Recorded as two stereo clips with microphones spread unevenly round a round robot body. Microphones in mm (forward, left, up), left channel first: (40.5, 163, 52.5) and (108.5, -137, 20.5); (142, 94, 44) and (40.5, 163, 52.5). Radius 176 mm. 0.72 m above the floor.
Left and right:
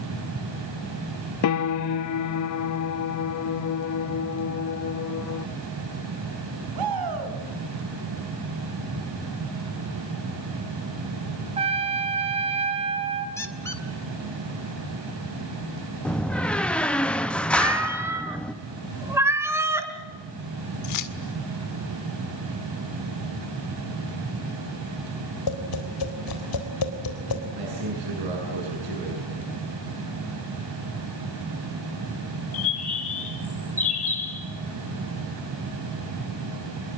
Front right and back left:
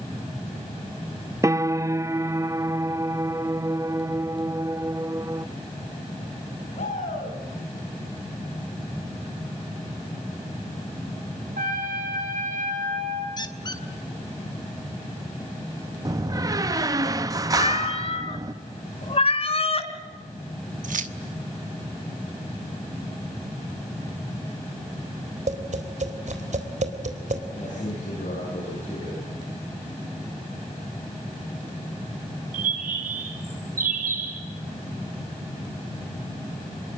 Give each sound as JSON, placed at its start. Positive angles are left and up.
{"t": 1.4, "sound": "a piano", "azimuth_deg": 75, "distance_m": 0.7}
{"t": 6.8, "sound": "a shout", "azimuth_deg": -80, "distance_m": 5.5}
{"t": 11.6, "sound": "a trumpet", "azimuth_deg": -155, "distance_m": 1.8}
{"t": 13.4, "sound": "a squeak", "azimuth_deg": 20, "distance_m": 3.0}
{"t": 16.1, "sound": "a door slam", "azimuth_deg": -165, "distance_m": 0.7}
{"t": 17.5, "sound": "a cat meowing", "azimuth_deg": 5, "distance_m": 3.0}
{"t": 20.8, "sound": "keys jangling", "azimuth_deg": 145, "distance_m": 1.9}
{"t": 25.5, "sound": "tapping", "azimuth_deg": 130, "distance_m": 4.0}
{"t": 27.6, "sound": "a man speaking", "azimuth_deg": -85, "distance_m": 7.5}
{"t": 32.5, "sound": "a bird", "azimuth_deg": 175, "distance_m": 2.0}